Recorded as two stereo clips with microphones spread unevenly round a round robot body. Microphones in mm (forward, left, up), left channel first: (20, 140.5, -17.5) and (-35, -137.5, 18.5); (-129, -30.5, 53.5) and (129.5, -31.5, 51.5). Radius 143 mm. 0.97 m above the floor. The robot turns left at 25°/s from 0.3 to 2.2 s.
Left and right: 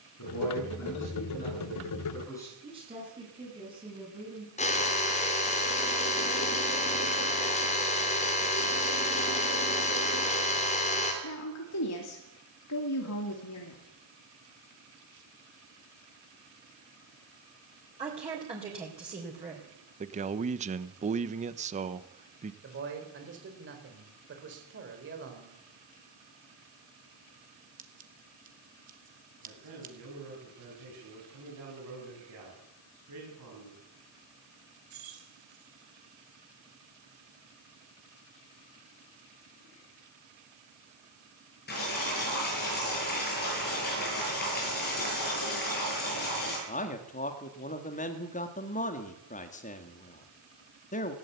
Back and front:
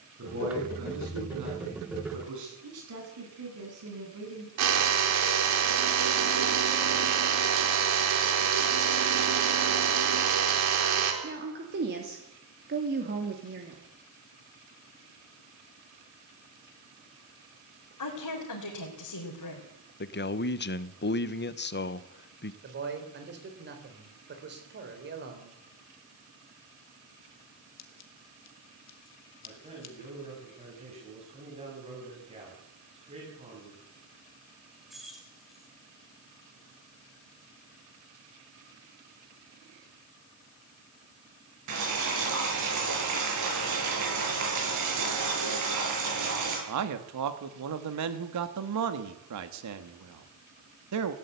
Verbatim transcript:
avoid undisciplined purpose. Which tasky triggers your breathing process? Now, Uncle Phineas, go you home with Muriel. I can't undertake to see you through. The Galwegian, believing it so, be- The boy understood nothing, but was thoroughly alarmed. My friend, the owner of the plantation, was coming down the road at a gallop, straight upon me. I have talked with one of the men who got the money, cried Samuel. There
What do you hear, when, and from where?
0.2 s a man speaking: 45° left, 8.5 m; by 2.5 s straight ahead, 8.5 m
2.6 s a woman speaking: 30° right, 8.5 m
4.6 s a drill: 15° left, 3.5 m
11.2 s a woman speaking: 50° left, 2.5 m
18.0 s a woman speaking: 170° right, 3.5 m
20.0 s a man speaking: 165° right, 1.1 m
22.6 s a man speaking: 50° right, 4 m
27.8 s scissors: 165° right, 1.8 m
29.4 s a man speaking: 65° right, 7 m
34.9 s keys jangling: 90° right, 5.5 m
41.7 s boiling: 20° left, 10 m
46.7 s a man speaking: 15° left, 1.7 m